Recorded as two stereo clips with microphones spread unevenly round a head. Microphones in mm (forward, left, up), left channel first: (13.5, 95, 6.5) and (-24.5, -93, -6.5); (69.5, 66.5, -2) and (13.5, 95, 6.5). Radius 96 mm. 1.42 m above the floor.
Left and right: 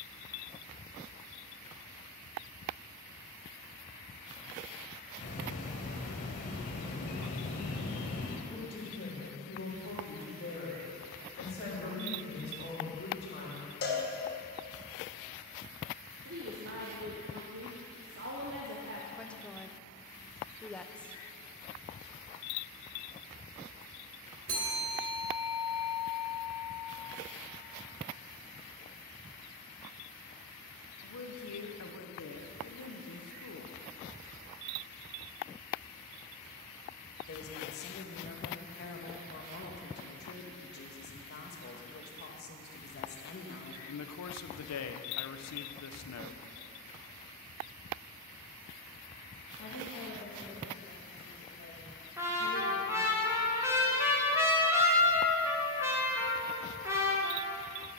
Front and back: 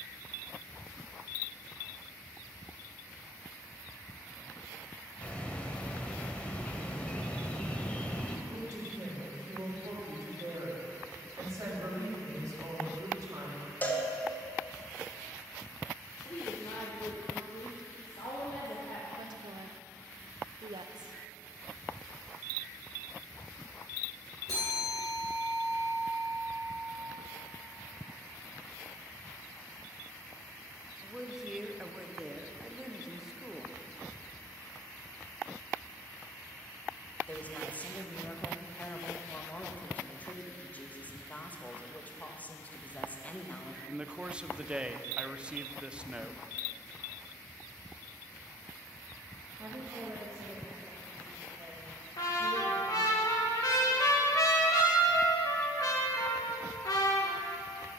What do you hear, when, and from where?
5.2 s a bird: 45° left, 1.7 m
8.5 s a woman speaking: 120° left, 3.5 m
13.8 s a cowbell: 40° left, 2.0 m
16.2 s a woman speaking: 65° right, 1.0 m
19.2 s a woman speaking: 165° left, 0.6 m
24.5 s a bell: 70° right, 2.5 m
31.0 s a woman speaking: 70° left, 1.2 m
37.3 s a woman speaking: 40° left, 1.4 m
43.9 s a man speaking: 80° left, 0.7 m
49.6 s a woman speaking: 110° left, 1.9 m
52.2 s a trumpet: 25° right, 1.3 m